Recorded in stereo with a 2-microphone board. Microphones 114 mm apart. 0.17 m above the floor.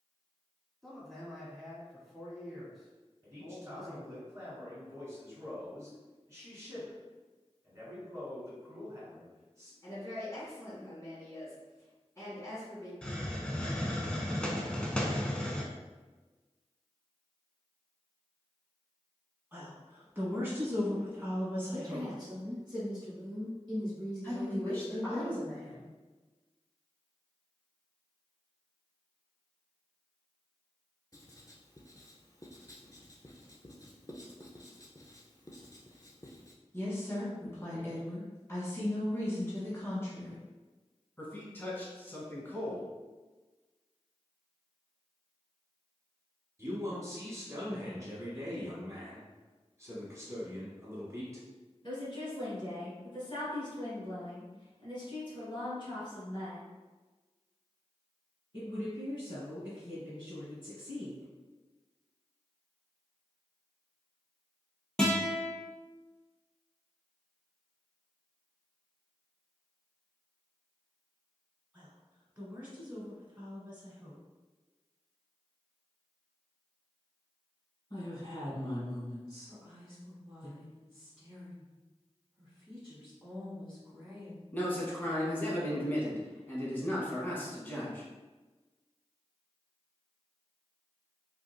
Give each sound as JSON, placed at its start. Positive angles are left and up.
{"t": 0.8, "sound": "a man speaking", "side_deg": -5, "distance_m": 1.4}
{"t": 3.2, "sound": "a man speaking", "side_deg": -25, "distance_m": 1.6}
{"t": 9.8, "sound": "a woman speaking", "side_deg": 30, "distance_m": 1.7}
{"t": 13.0, "sound": "a hiss", "side_deg": 10, "distance_m": 0.5}
{"t": 19.5, "sound": "a woman speaking", "side_deg": -20, "distance_m": 1.1}
{"t": 21.7, "sound": "a woman speaking", "side_deg": -40, "distance_m": 1.5}
{"t": 24.2, "sound": "a woman speaking", "side_deg": 15, "distance_m": 1.3}
{"t": 31.1, "sound": "writing", "side_deg": 30, "distance_m": 0.6}
{"t": 36.7, "sound": "a woman speaking", "side_deg": 20, "distance_m": 1.2}
{"t": 41.2, "sound": "a man speaking", "side_deg": 20, "distance_m": 1.2}
{"t": 46.6, "sound": "a man speaking", "side_deg": -25, "distance_m": 1.2}
{"t": 51.8, "sound": "a woman speaking", "side_deg": 45, "distance_m": 1.7}
{"t": 58.5, "sound": "a woman speaking", "side_deg": 45, "distance_m": 1.9}
{"t": 65.0, "sound": "a guitar", "side_deg": 5, "distance_m": 0.8}
{"t": 71.7, "sound": "a woman speaking", "side_deg": -15, "distance_m": 1.5}
{"t": 77.9, "sound": "a woman speaking", "side_deg": 40, "distance_m": 1.7}
{"t": 79.5, "sound": "a woman speaking", "side_deg": -15, "distance_m": 1.1}
{"t": 84.5, "sound": "a man speaking", "side_deg": 15, "distance_m": 1.2}